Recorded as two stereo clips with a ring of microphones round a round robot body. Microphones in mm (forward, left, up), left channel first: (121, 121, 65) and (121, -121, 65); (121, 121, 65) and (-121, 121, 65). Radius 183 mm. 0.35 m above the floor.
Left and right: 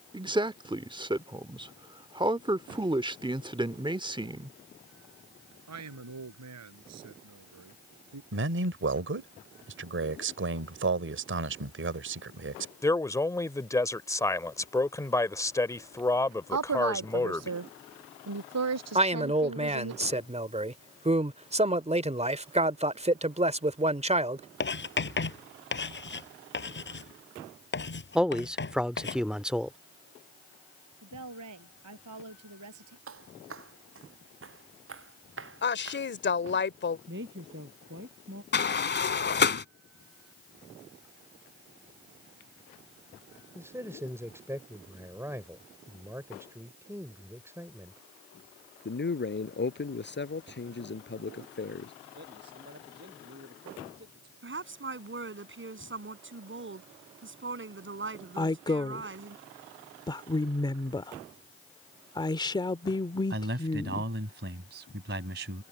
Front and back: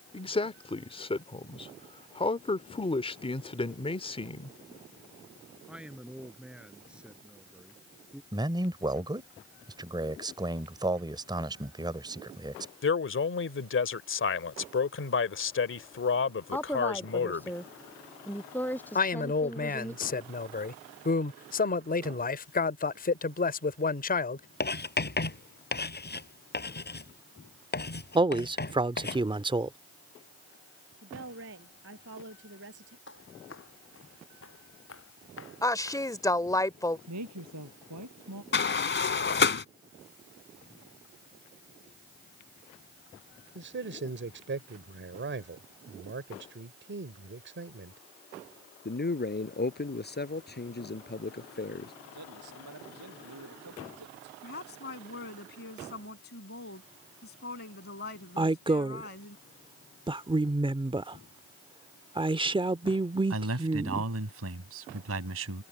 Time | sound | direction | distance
0.1 | a man speaking | 40° right | ?
5.7 | a man speaking | 95° right | ?
8.3 | a man speaking | 110° right | ?
12.8 | a man speaking | 15° left | ?
16.5 | a woman speaking | 85° right | ?
18.9 | a man speaking | 35° right | ?
24.6 | writing | 50° left | ?
28.1 | a man speaking | 170° right | ?
31.0 | a woman speaking | 125° right | ?
33.1 | footsteps | 60° right | ?
35.6 | a woman speaking | 70° left | ?
37.1 | a woman speaking | 150° right | ?
38.5 | a sliding door | 45° left | ?
43.5 | a man speaking | 170° right | ?
48.9 | a man speaking | 45° left | ?
52.1 | a man speaking | 150° right | ?
54.4 | a woman speaking | 55° right | ?
58.4 | a woman speaking | 140° left | ?
63.3 | a man speaking | 145° right | ?